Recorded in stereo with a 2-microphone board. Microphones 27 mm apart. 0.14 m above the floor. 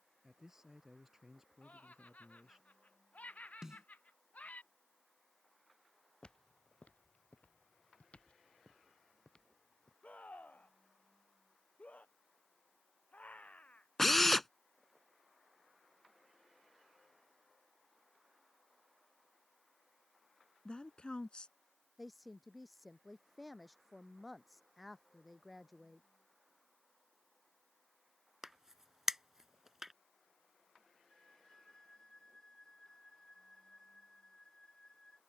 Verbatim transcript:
At this sight I was transported with admiration. That accounts. They seem to be simply famished for months after they graduate.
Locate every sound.
0.2 s a man speaking: 20° right (ahead or behind)
1.6 s laughter: 65° left (ahead or behind)
3.6 s a snare drum: 25° right (ahead or behind)
6.2 s footsteps: 35° left (ahead or behind); by 9.9 s 25° left (ahead or behind)
10.0 s a scream: 70° left (ahead or behind)
14.0 s a drill: 15° left (ahead or behind)
20.6 s a woman speaking: 35° left (ahead or behind)
22.0 s a woman speaking: 5° right (ahead or behind)
28.4 s a crack: 20° right (ahead or behind)
31.1 s a flute: 20° left (ahead or behind)